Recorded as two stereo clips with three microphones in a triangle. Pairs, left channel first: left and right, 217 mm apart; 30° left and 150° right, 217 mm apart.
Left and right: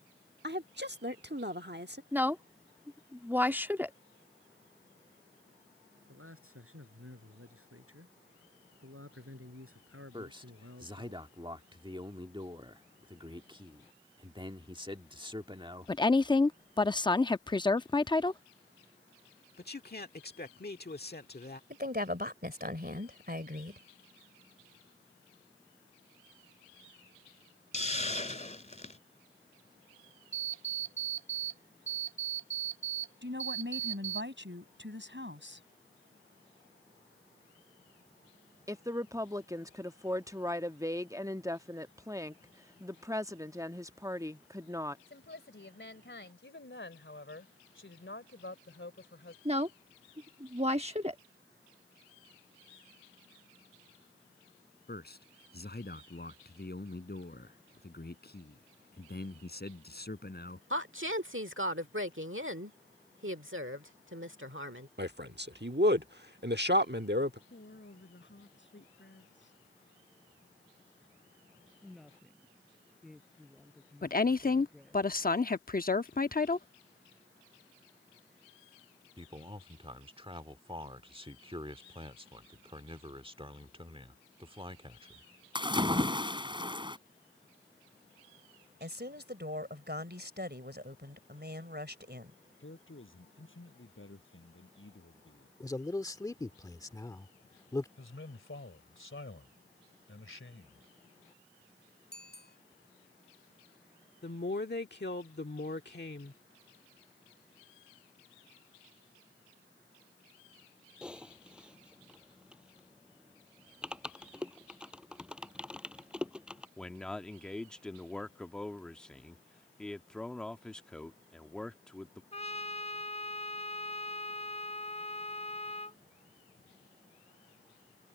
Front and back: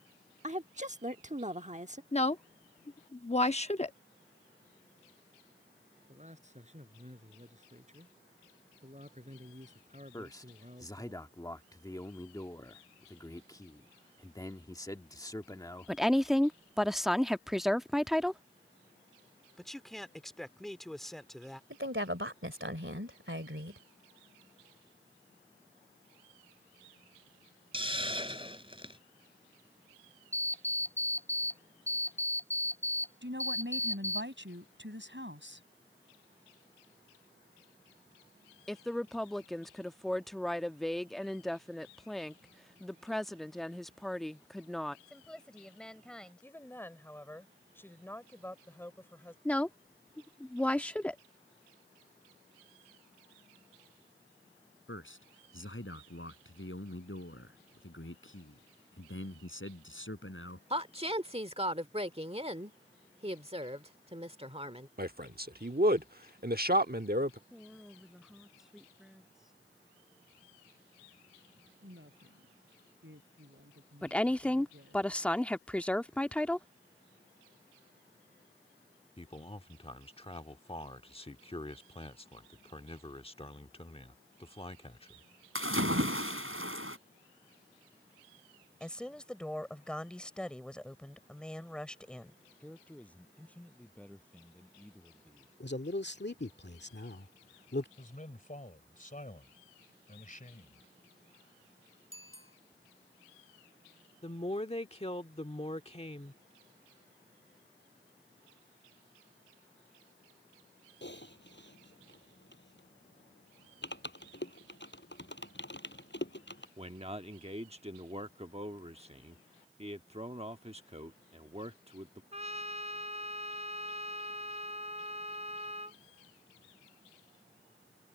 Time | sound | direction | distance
0.4 | a woman speaking | 100° right | ?
2.1 | a woman speaking | 15° right | ?
6.1 | a man speaking | 95° right | ?
10.1 | a man speaking | 35° right | ?
15.9 | a woman speaking | 125° left | ?
19.6 | a man speaking | 120° left | ?
21.7 | a woman speaking | 135° right | ?
27.7 | a hiss | 145° left | ?
30.3 | an alarm clock | 110° left | ?
33.2 | a woman speaking | 120° right | ?
38.7 | a woman speaking | 55° right | ?
45.1 | a woman speaking | 115° left | ?
46.4 | a woman speaking | 110° left | ?
49.5 | a woman speaking | 50° right | ?
54.9 | a man speaking | 50° left | ?
60.7 | a woman speaking | 90° right | ?
65.0 | a man speaking | 115° right | ?
67.5 | a woman speaking | 120° left | ?
71.8 | a woman speaking | straight behind | ?
74.0 | a woman speaking | 110° left | ?
79.2 | a man speaking | 30° right | ?
85.5 | a splash | 160° right | ?
88.8 | a woman speaking | 55° right | ?
92.6 | a man speaking | 115° left | ?
95.6 | a man speaking | 20° left | ?
98.0 | a man speaking | 80° left | ?
102.1 | a bicycle bell | 50° left | ?
104.2 | a woman speaking | 80° left | ?
111.0 | typing on a keyboard | 5° right | ?
116.8 | a man speaking | 175° left | ?
122.3 | a trumpet | 150° left | ?